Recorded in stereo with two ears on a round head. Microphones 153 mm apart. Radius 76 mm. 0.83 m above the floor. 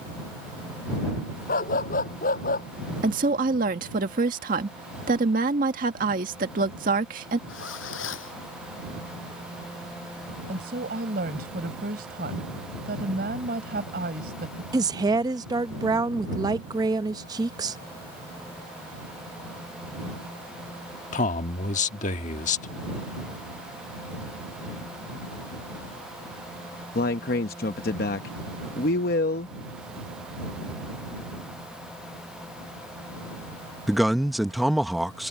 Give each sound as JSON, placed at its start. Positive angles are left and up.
{"t": 1.5, "sound": "a dog barking", "side_deg": 55}
{"t": 3.0, "sound": "a woman speaking", "side_deg": -50}
{"t": 7.5, "sound": "a zipper", "side_deg": 90}
{"t": 10.5, "sound": "a woman speaking", "side_deg": -60}
{"t": 14.7, "sound": "a woman speaking", "side_deg": -25}
{"t": 21.1, "sound": "a man speaking", "side_deg": 45}
{"t": 26.9, "sound": "a man speaking", "side_deg": 55}
{"t": 33.9, "sound": "a man speaking", "side_deg": 0}